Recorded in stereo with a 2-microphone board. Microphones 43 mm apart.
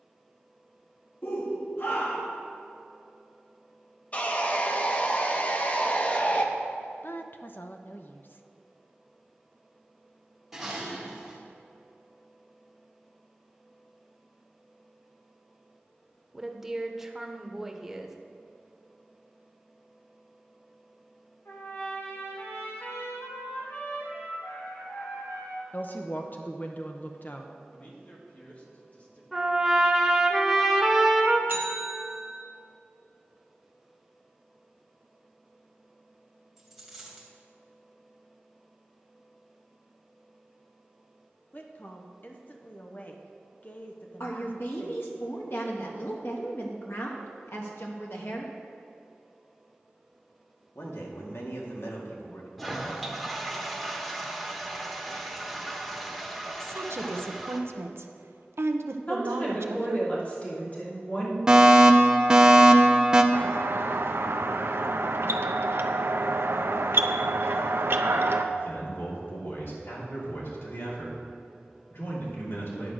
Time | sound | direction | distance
1.2 | a shout | 50° left (ahead or behind) | 0.8 m
4.1 | sawing | 35° left (ahead or behind) | 0.8 m
7.0 | a woman speaking | 50° left (ahead or behind) | 0.6 m
10.5 | dishes clattering | 5° right (ahead or behind) | 2.5 m
16.3 | a woman speaking | 10° right (ahead or behind) | 0.9 m
21.4 | a trumpet | 65° left (ahead or behind) | 2.5 m
25.7 | a woman speaking | 45° left (ahead or behind) | 0.6 m
27.7 | a man speaking | 35° left (ahead or behind) | 1.9 m
29.3 | a trumpet | 5° right (ahead or behind) | 1.1 m
31.5 | a bell | 50° right (ahead or behind) | 1.0 m
36.6 | a dropped coin | 5° right (ahead or behind) | 3 m
41.5 | a woman speaking | 45° left (ahead or behind) | 0.8 m
44.2 | a woman speaking | 70° left (ahead or behind) | 1.0 m
50.8 | a man speaking | 80° left | 1.8 m
52.6 | a toilet flushing | centre (ahead or behind) | 1.1 m
56.6 | a woman speaking | 75° right (ahead or behind) | 0.7 m
59.1 | a woman speaking | 35° left (ahead or behind) | 3 m
61.5 | a fire alarm | 15° right (ahead or behind) | 0.8 m
63.3 | a doorbell | 60° right (ahead or behind) | 0.5 m
68.5 | a man speaking | 65° left (ahead or behind) | 3 m